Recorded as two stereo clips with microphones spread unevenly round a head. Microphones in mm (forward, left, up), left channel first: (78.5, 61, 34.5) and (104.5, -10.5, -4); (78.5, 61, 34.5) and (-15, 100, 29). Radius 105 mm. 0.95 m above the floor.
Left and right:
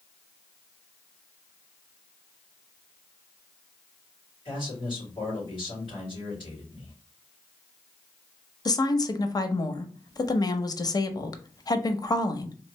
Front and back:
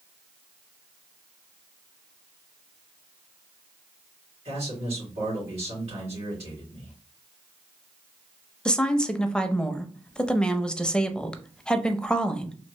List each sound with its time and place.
4.5 s a man speaking: 170° left, 2.5 m
8.7 s a woman speaking: 60° left, 0.7 m